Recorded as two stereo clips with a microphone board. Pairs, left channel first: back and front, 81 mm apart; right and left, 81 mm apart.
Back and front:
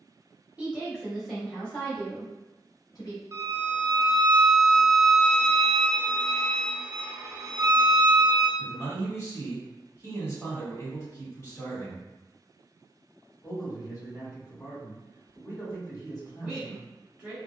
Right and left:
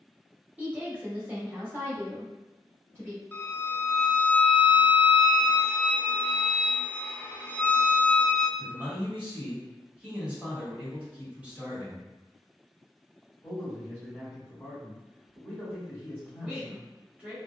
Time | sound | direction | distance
0.6 | a woman speaking | 40° left | 1.0 m
3.3 | a violin | 30° right | 0.5 m
8.6 | a man speaking | 155° left | 1.4 m
13.4 | a man speaking | 145° right | 1.5 m
16.4 | a woman speaking | 35° left | 1.1 m